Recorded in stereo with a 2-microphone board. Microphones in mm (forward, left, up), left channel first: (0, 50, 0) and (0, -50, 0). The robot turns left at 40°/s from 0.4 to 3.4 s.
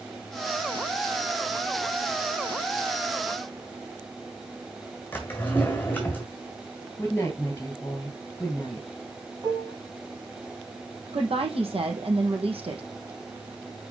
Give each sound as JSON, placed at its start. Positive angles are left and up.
{"t": 5.1, "sound": "a drawer", "side_deg": 20, "distance_m": 1.9}
{"t": 7.0, "sound": "a woman speaking", "side_deg": 25, "distance_m": 1.8}
{"t": 9.4, "sound": "dishes clattering", "side_deg": -40, "distance_m": 1.8}
{"t": 11.1, "sound": "a woman speaking", "side_deg": -70, "distance_m": 3.5}